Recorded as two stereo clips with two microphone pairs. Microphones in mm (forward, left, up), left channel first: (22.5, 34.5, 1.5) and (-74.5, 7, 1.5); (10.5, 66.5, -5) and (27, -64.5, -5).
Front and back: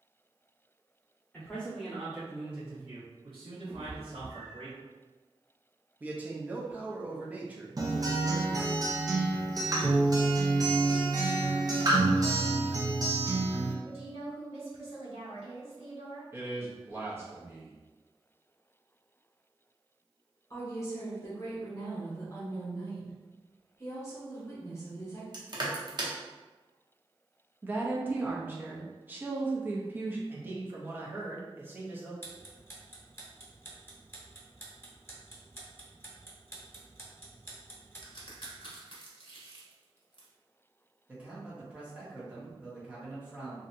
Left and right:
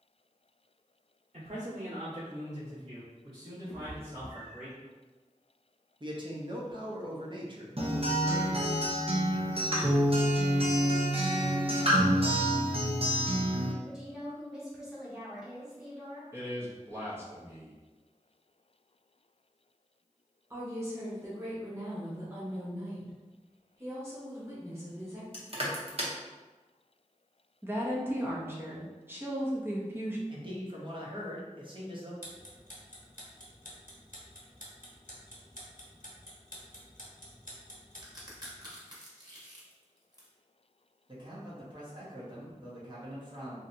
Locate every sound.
1.3 s a man speaking: 60° right, 1.4 m; by 4.7 s 165° right, 1.4 m
3.7 s a cat meowing: 115° right, 0.9 m
6.0 s a man speaking: 100° right, 0.6 m
7.8 s a guitar: 120° right, 0.6 m
13.8 s a woman speaking: 165° right, 1.6 m
16.3 s a man speaking: 130° right, 0.8 m
20.5 s a woman speaking: 25° right, 0.9 m
25.3 s crushing: 120° right, 0.7 m
27.6 s a woman speaking: 130° right, 0.6 m
30.3 s a man speaking: 105° right, 0.7 m
32.2 s ticking: 85° left, 0.8 m
38.0 s a crack: 20° right, 0.8 m
41.1 s a man speaking: 95° right, 1.0 m